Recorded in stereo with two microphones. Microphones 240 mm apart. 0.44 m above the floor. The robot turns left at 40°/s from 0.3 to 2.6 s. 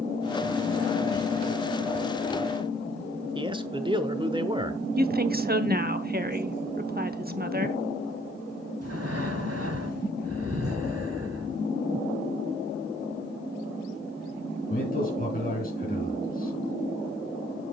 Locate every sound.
3.4 s a man speaking: 20° right (ahead or behind), 1.0 m
5.0 s a woman speaking: 35° right (ahead or behind), 0.9 m
8.8 s breathing: 70° right (ahead or behind), 1.6 m
14.7 s a man speaking: 35° left (ahead or behind), 4 m